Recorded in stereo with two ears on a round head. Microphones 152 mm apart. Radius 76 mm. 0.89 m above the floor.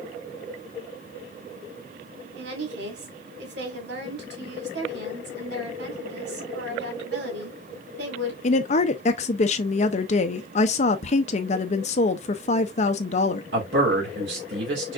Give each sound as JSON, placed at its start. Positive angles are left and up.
{"t": 2.4, "sound": "a woman speaking", "side_deg": -70, "distance_m": 3.0}
{"t": 8.4, "sound": "a woman speaking", "side_deg": 40, "distance_m": 0.5}
{"t": 13.5, "sound": "a man speaking", "side_deg": -70, "distance_m": 2.0}